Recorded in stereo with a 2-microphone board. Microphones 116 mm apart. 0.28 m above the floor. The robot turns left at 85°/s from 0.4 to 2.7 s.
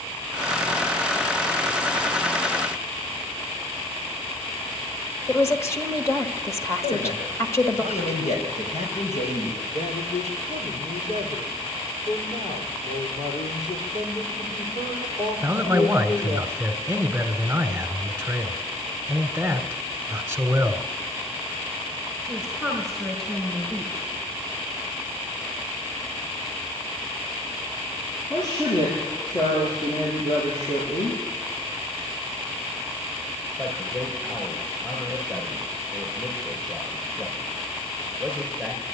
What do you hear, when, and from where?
5.3 s a woman speaking: 25° left (ahead or behind), 1.4 m
6.8 s a man speaking: 75° left (ahead or behind), 6 m
9.7 s a man speaking: 75° left (ahead or behind), 4.5 m
15.4 s a man speaking: 20° right (ahead or behind), 1.5 m
22.2 s a woman speaking: 5° left (ahead or behind), 4 m
28.3 s a woman speaking: 35° left (ahead or behind), 7 m
33.6 s a man speaking: 10° left (ahead or behind), 4.5 m